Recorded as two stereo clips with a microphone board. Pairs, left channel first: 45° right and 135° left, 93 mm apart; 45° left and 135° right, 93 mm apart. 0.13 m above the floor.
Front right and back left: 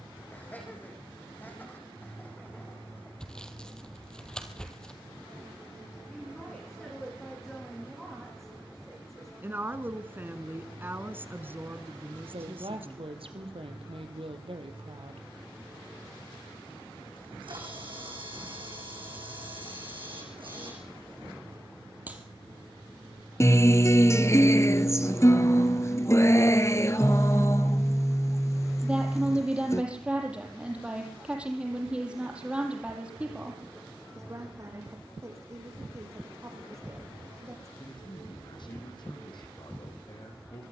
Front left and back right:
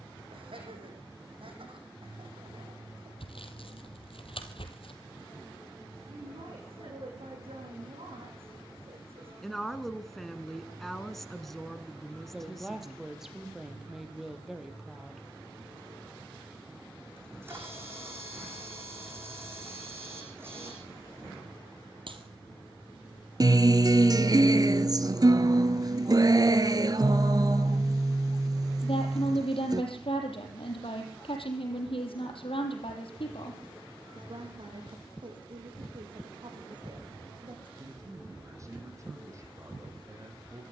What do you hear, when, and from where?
0.3 s laughter: 115° right, 6 m
3.2 s sawing: 35° left, 2.5 m
6.1 s a woman speaking: 135° right, 7.5 m
9.4 s a woman speaking: 130° left, 1.5 m
12.3 s a woman speaking: 140° left, 3.5 m
17.2 s a camera shutter: 160° left, 9.5 m
22.1 s a clap: 155° right, 3 m
23.4 s a guitar: 100° right, 1.0 m
28.8 s a woman speaking: 55° left, 5 m
34.1 s a woman speaking: 165° right, 9 m
37.8 s a man speaking: 80° right, 5 m